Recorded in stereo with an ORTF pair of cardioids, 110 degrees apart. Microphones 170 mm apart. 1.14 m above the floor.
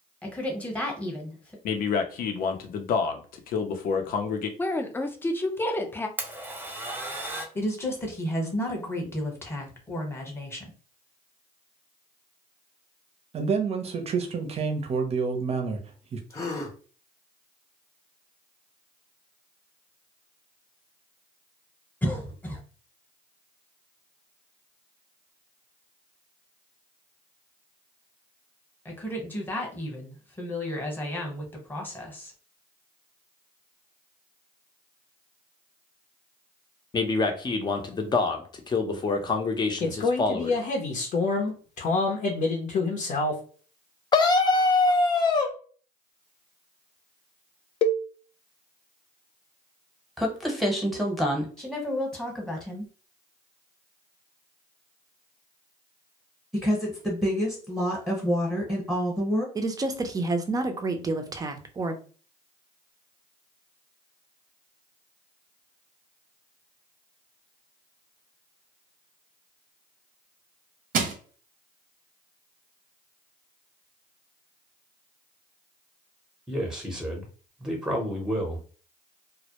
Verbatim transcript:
I couldn't do that even. Maybe Rakid wanted the dog to kill before a congregation. Where on earth did you get it, Pat? It is just that he has not a great deal of tact or imagination. And then when Sir Tristram came toward the old manor, he... I couldn't do that even, familiar as I am with the process. Maybe Rakid wanted the dog to kill before a congregation of his followers. It's going to be a heavy storm, Tom admitted to himself. Cook the fish until done. She never will talk about him. Because it's the biggest lot of water in all the world. It is just that he has not a great deal of tact or... Yes, he said. They probably will.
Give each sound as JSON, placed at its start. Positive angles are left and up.
{"t": 0.2, "sound": "a woman speaking", "azimuth_deg": 10, "distance_m": 1.0}
{"t": 1.6, "sound": "a man speaking", "azimuth_deg": 65, "distance_m": 0.6}
{"t": 4.6, "sound": "a woman speaking", "azimuth_deg": 15, "distance_m": 0.5}
{"t": 6.2, "sound": "a blender", "azimuth_deg": -10, "distance_m": 0.5}
{"t": 7.5, "sound": "a woman speaking", "azimuth_deg": 15, "distance_m": 0.9}
{"t": 13.3, "sound": "a man speaking", "azimuth_deg": -40, "distance_m": 0.6}
{"t": 16.3, "sound": "a gasp", "azimuth_deg": 20, "distance_m": 0.7}
{"t": 22.0, "sound": "a cough", "azimuth_deg": 10, "distance_m": 0.9}
{"t": 28.9, "sound": "a woman speaking", "azimuth_deg": 10, "distance_m": 1.0}
{"t": 36.9, "sound": "a man speaking", "azimuth_deg": 25, "distance_m": 0.6}
{"t": 39.8, "sound": "a man speaking", "azimuth_deg": 55, "distance_m": 0.6}
{"t": 44.1, "sound": "a scream", "azimuth_deg": 25, "distance_m": 0.8}
{"t": 47.8, "sound": "a cowbell", "azimuth_deg": 35, "distance_m": 0.5}
{"t": 50.2, "sound": "a woman speaking", "azimuth_deg": 0, "distance_m": 0.9}
{"t": 51.6, "sound": "a woman speaking", "azimuth_deg": 5, "distance_m": 1.1}
{"t": 56.5, "sound": "a woman speaking", "azimuth_deg": 0, "distance_m": 1.0}
{"t": 59.5, "sound": "a woman speaking", "azimuth_deg": -20, "distance_m": 0.5}
{"t": 70.9, "sound": "crushing", "azimuth_deg": -60, "distance_m": 0.7}
{"t": 76.5, "sound": "a man speaking", "azimuth_deg": -5, "distance_m": 0.7}